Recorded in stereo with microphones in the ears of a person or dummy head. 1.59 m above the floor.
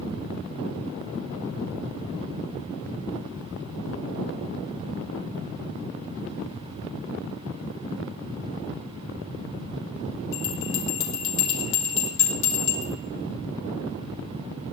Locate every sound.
10.3 s a bell: 70° left (ahead or behind), 3 m